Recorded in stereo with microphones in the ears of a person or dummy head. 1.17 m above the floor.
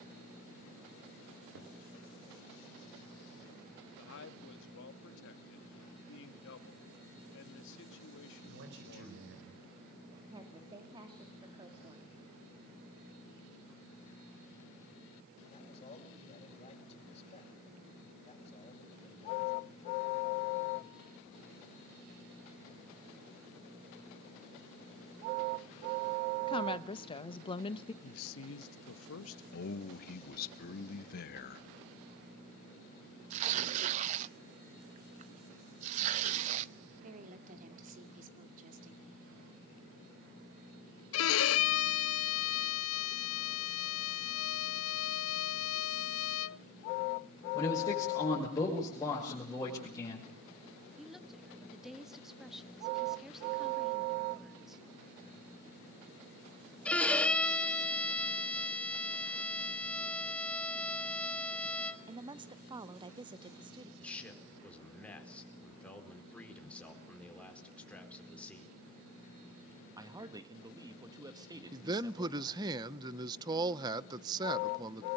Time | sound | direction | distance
1.6 | footsteps | 75° right (ahead or behind) | 7.5 m
4.0 | a man speaking | 70° left (ahead or behind) | 1.8 m
8.4 | a man speaking | 65° right (ahead or behind) | 4 m
10.2 | a woman speaking | 25° right (ahead or behind) | 3 m
15.5 | a man speaking | 35° left (ahead or behind) | 8 m
26.5 | a woman speaking | 25° left (ahead or behind) | 1.2 m
28.0 | a man speaking | 75° left (ahead or behind) | 1.4 m
29.5 | a man speaking | 50° left (ahead or behind) | 1.4 m
33.3 | tearing paper | 40° right (ahead or behind) | 0.6 m
37.0 | a woman speaking | 45° right (ahead or behind) | 2.5 m
41.1 | a violin | 70° left (ahead or behind) | 0.6 m
47.5 | a man speaking | 20° left (ahead or behind) | 6 m
51.0 | a woman speaking | centre (ahead or behind) | 1.8 m
56.9 | a violin | 10° left (ahead or behind) | 1.7 m
62.1 | a woman speaking | 20° right (ahead or behind) | 1.0 m
64.0 | a man speaking | 10° left (ahead or behind) | 4.5 m
70.0 | a man speaking | 20° right (ahead or behind) | 2 m
71.7 | a man speaking | 20° right (ahead or behind) | 0.8 m